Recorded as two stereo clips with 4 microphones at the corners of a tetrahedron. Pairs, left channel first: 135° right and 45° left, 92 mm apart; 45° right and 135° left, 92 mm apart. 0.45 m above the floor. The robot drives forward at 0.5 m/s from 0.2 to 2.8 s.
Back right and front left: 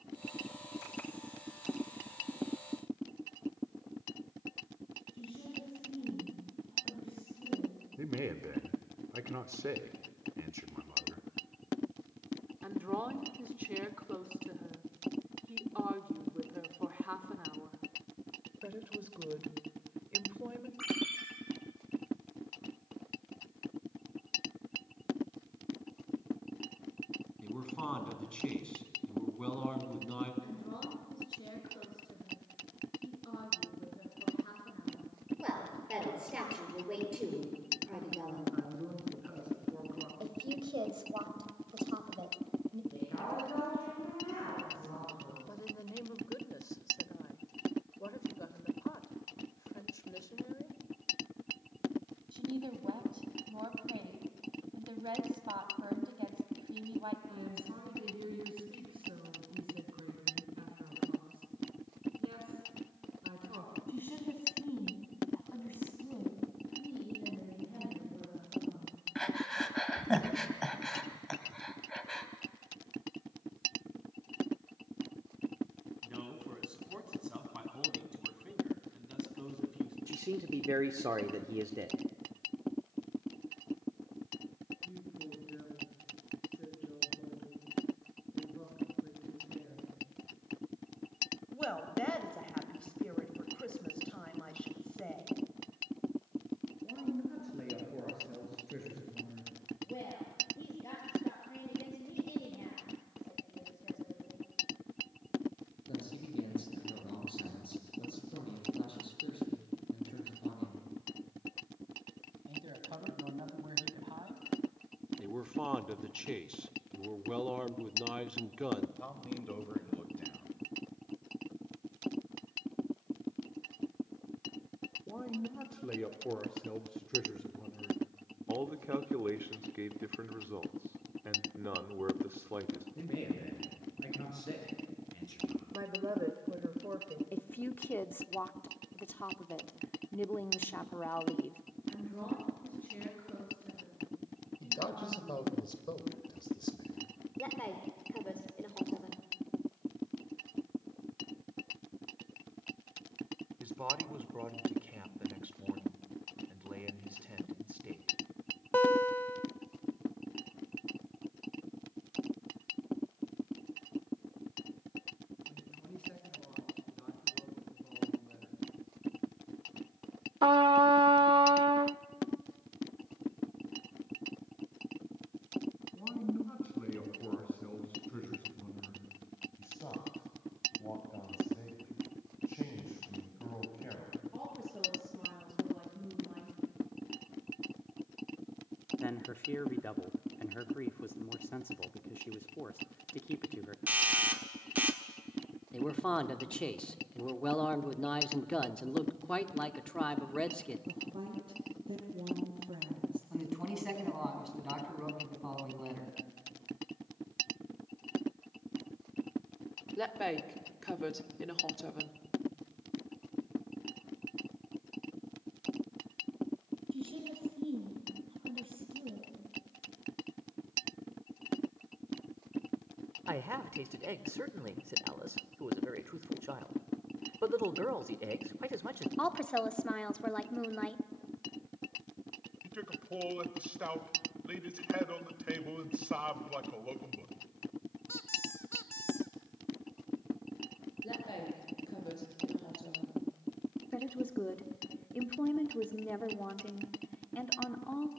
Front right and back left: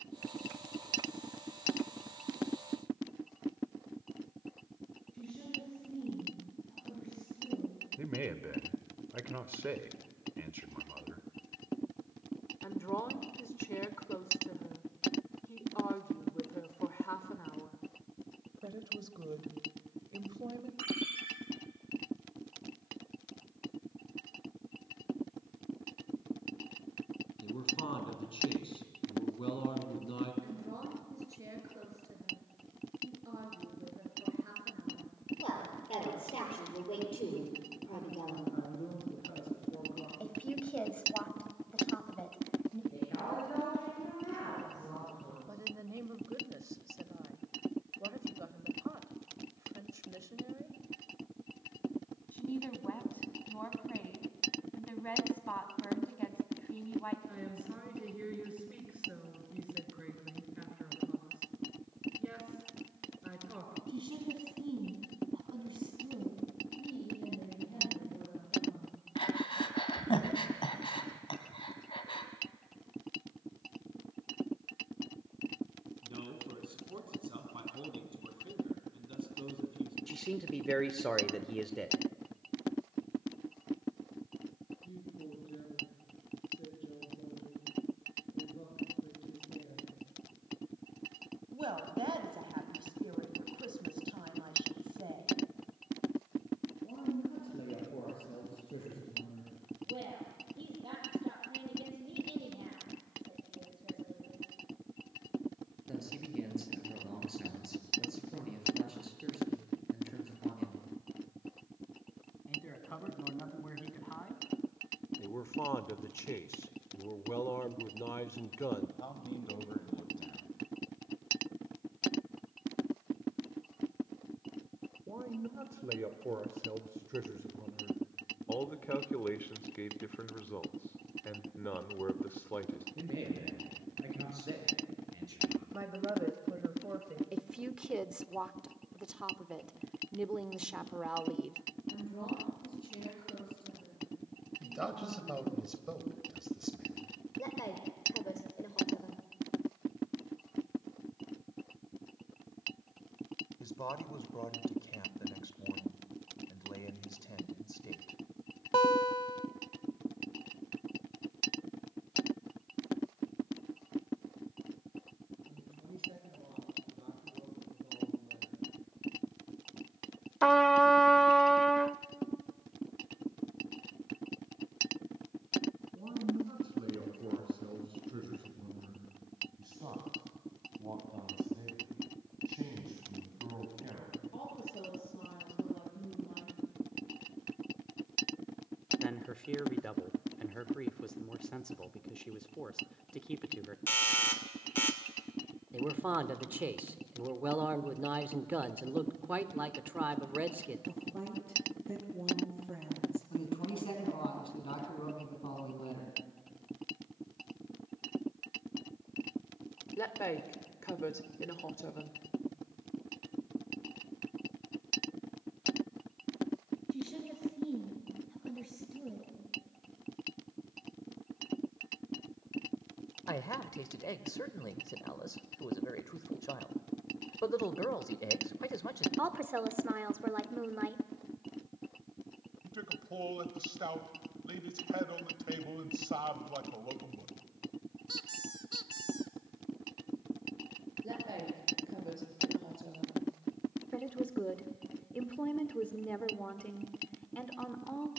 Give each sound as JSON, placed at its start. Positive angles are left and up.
{"t": 5.1, "sound": "a woman speaking", "azimuth_deg": -125, "distance_m": 8.5}
{"t": 8.0, "sound": "a man speaking", "azimuth_deg": 80, "distance_m": 1.1}
{"t": 12.6, "sound": "a woman speaking", "azimuth_deg": -15, "distance_m": 1.3}
{"t": 18.6, "sound": "a woman speaking", "azimuth_deg": 115, "distance_m": 1.6}
{"t": 20.8, "sound": "a ringtone", "azimuth_deg": -50, "distance_m": 5.5}
{"t": 27.4, "sound": "a man speaking", "azimuth_deg": -55, "distance_m": 3.5}
{"t": 30.4, "sound": "a woman speaking", "azimuth_deg": -175, "distance_m": 5.5}
{"t": 35.4, "sound": "a woman speaking", "azimuth_deg": -35, "distance_m": 8.5}
{"t": 38.5, "sound": "a man speaking", "azimuth_deg": -35, "distance_m": 7.0}
{"t": 40.2, "sound": "a woman speaking", "azimuth_deg": 30, "distance_m": 2.5}
{"t": 42.9, "sound": "a woman speaking", "azimuth_deg": -95, "distance_m": 8.5}
{"t": 45.5, "sound": "a woman speaking", "azimuth_deg": 180, "distance_m": 1.5}
{"t": 52.3, "sound": "a woman speaking", "azimuth_deg": 25, "distance_m": 2.5}
{"t": 57.3, "sound": "a woman speaking", "azimuth_deg": 55, "distance_m": 7.0}
{"t": 63.9, "sound": "a woman speaking", "azimuth_deg": 155, "distance_m": 3.5}
{"t": 66.8, "sound": "a woman speaking", "azimuth_deg": -80, "distance_m": 9.0}
{"t": 69.2, "sound": "breathing", "azimuth_deg": -50, "distance_m": 2.0}
{"t": 76.0, "sound": "a man speaking", "azimuth_deg": 125, "distance_m": 4.5}
{"t": 80.1, "sound": "a man speaking", "azimuth_deg": 35, "distance_m": 1.0}
{"t": 84.8, "sound": "a woman speaking", "azimuth_deg": -65, "distance_m": 7.0}
{"t": 91.5, "sound": "a woman speaking", "azimuth_deg": 145, "distance_m": 3.0}
{"t": 96.8, "sound": "a man speaking", "azimuth_deg": -45, "distance_m": 6.5}
{"t": 99.9, "sound": "a woman speaking", "azimuth_deg": 170, "distance_m": 9.5}
{"t": 105.9, "sound": "a man speaking", "azimuth_deg": -140, "distance_m": 6.5}
{"t": 112.5, "sound": "a man speaking", "azimuth_deg": 25, "distance_m": 2.5}
{"t": 115.2, "sound": "a man speaking", "azimuth_deg": -30, "distance_m": 0.9}
{"t": 119.0, "sound": "a man speaking", "azimuth_deg": -65, "distance_m": 2.5}
{"t": 125.1, "sound": "a man speaking", "azimuth_deg": 150, "distance_m": 1.2}
{"t": 128.5, "sound": "a man speaking", "azimuth_deg": 0, "distance_m": 0.8}
{"t": 132.9, "sound": "a man speaking", "azimuth_deg": 180, "distance_m": 7.0}
{"t": 135.7, "sound": "a woman speaking", "azimuth_deg": 85, "distance_m": 1.6}
{"t": 137.3, "sound": "a woman speaking", "azimuth_deg": -160, "distance_m": 0.7}
{"t": 141.9, "sound": "a woman speaking", "azimuth_deg": -65, "distance_m": 8.0}
{"t": 144.6, "sound": "a man speaking", "azimuth_deg": -140, "distance_m": 2.5}
{"t": 147.4, "sound": "a woman speaking", "azimuth_deg": -75, "distance_m": 1.9}
{"t": 153.6, "sound": "a man speaking", "azimuth_deg": -25, "distance_m": 1.4}
{"t": 158.7, "sound": "a guitar", "azimuth_deg": -65, "distance_m": 0.6}
{"t": 165.5, "sound": "a man speaking", "azimuth_deg": 150, "distance_m": 6.0}
{"t": 170.4, "sound": "a trumpet", "azimuth_deg": 40, "distance_m": 0.5}
{"t": 175.9, "sound": "a man speaking", "azimuth_deg": 155, "distance_m": 5.0}
{"t": 179.6, "sound": "a man speaking", "azimuth_deg": 170, "distance_m": 3.0}
{"t": 184.3, "sound": "a woman speaking", "azimuth_deg": -50, "distance_m": 10.0}
{"t": 189.0, "sound": "a man speaking", "azimuth_deg": -110, "distance_m": 0.7}
{"t": 193.9, "sound": "a doorbell", "azimuth_deg": -10, "distance_m": 1.5}
{"t": 195.7, "sound": "a man speaking", "azimuth_deg": 165, "distance_m": 1.1}
{"t": 200.9, "sound": "a woman speaking", "azimuth_deg": 65, "distance_m": 5.5}
{"t": 203.3, "sound": "a man speaking", "azimuth_deg": -40, "distance_m": 5.0}
{"t": 210.0, "sound": "a woman speaking", "azimuth_deg": -45, "distance_m": 1.3}
{"t": 216.9, "sound": "a woman speaking", "azimuth_deg": 50, "distance_m": 5.5}
{"t": 223.3, "sound": "a man speaking", "azimuth_deg": -10, "distance_m": 1.1}
{"t": 229.2, "sound": "a woman speaking", "azimuth_deg": 160, "distance_m": 1.0}
{"t": 232.6, "sound": "a man speaking", "azimuth_deg": 120, "distance_m": 1.5}
{"t": 238.1, "sound": "a squeak", "azimuth_deg": 165, "distance_m": 0.9}
{"t": 241.0, "sound": "a woman speaking", "azimuth_deg": -175, "distance_m": 7.0}
{"t": 243.9, "sound": "a woman speaking", "azimuth_deg": -95, "distance_m": 1.0}